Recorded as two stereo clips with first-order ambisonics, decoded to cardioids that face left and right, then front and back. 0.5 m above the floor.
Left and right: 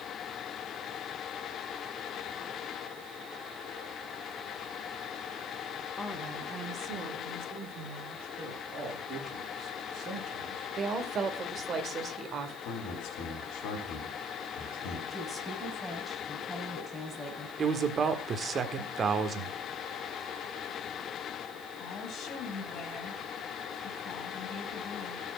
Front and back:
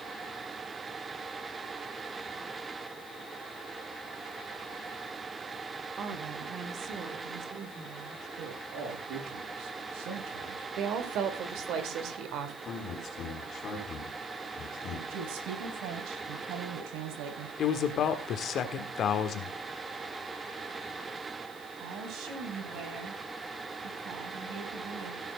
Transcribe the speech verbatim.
Oh, when I see it, it was leaving the Oh, sometimes. They all fell for the slices he offered. He would speak in French, and Kelly would translate them. It was about the second thousand. I'll show you where.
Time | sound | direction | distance
6.0 | a woman speaking | 170° left | 1.5 m
8.4 | a man speaking | 150° right | 6 m
10.8 | a woman speaking | 150° right | 2 m
12.7 | a man speaking | 55° left | 4.5 m
15.1 | a woman speaking | 175° left | 4 m
17.6 | a man speaking | 35° right | 1.5 m
21.8 | a woman speaking | 140° left | 4 m